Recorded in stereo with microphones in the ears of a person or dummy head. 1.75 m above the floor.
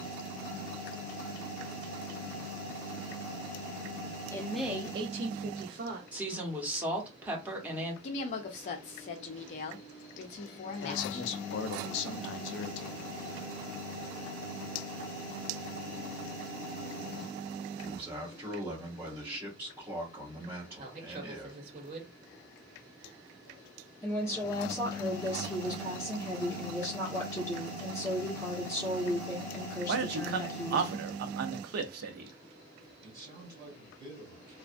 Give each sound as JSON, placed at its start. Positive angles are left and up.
{"t": 4.3, "sound": "a woman speaking", "side_deg": 15, "distance_m": 0.5}
{"t": 6.1, "sound": "a woman speaking", "side_deg": -15, "distance_m": 1.2}
{"t": 8.0, "sound": "a woman speaking", "side_deg": 40, "distance_m": 0.5}
{"t": 10.8, "sound": "a man speaking", "side_deg": 70, "distance_m": 0.5}
{"t": 17.8, "sound": "a man speaking", "side_deg": -25, "distance_m": 1.9}
{"t": 20.8, "sound": "a man speaking", "side_deg": -40, "distance_m": 1.4}
{"t": 24.0, "sound": "a woman speaking", "side_deg": 15, "distance_m": 1.7}
{"t": 29.9, "sound": "a man speaking", "side_deg": -65, "distance_m": 0.5}
{"t": 33.0, "sound": "a man speaking", "side_deg": -35, "distance_m": 2.5}